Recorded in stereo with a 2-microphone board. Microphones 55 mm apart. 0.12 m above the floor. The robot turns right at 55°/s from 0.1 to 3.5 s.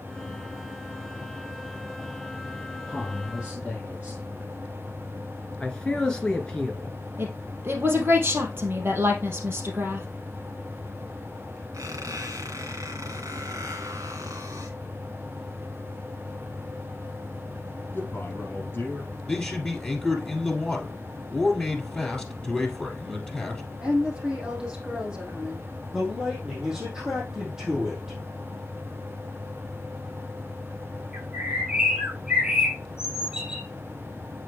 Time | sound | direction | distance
2.9 | a man speaking | 5° right | 3 m
5.6 | a man speaking | 20° left (ahead or behind) | 1.4 m
7.2 | a woman speaking | 40° right (ahead or behind) | 2.5 m
11.7 | a squeak | 85° right | 2.5 m
17.9 | a man speaking | 45° left (ahead or behind) | 3.5 m
19.3 | a man speaking | 15° left (ahead or behind) | 1.7 m
23.8 | a woman speaking | 15° right (ahead or behind) | 4 m
25.9 | a man speaking | 5° right (ahead or behind) | 4.5 m
31.1 | a bird | 15° right (ahead or behind) | 2 m